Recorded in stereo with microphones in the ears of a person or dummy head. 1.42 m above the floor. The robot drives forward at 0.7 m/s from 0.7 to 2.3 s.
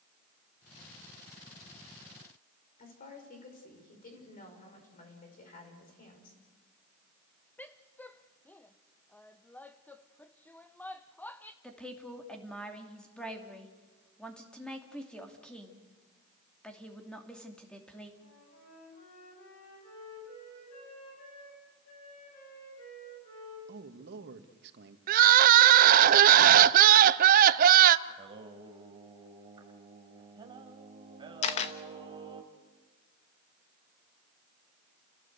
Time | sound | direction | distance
2.8 | a woman speaking | 40° left (ahead or behind) | 5.5 m
7.6 | a woman speaking | 5° left (ahead or behind) | 0.5 m
11.6 | a woman speaking | centre (ahead or behind) | 2.5 m
18.2 | a flute | 80° left | 8 m
23.7 | a man speaking | 60° right (ahead or behind) | 1.5 m
25.1 | crying | 50° right (ahead or behind) | 0.7 m
28.1 | singing | 30° right (ahead or behind) | 2.5 m
31.4 | a camera shutter | 30° left (ahead or behind) | 0.8 m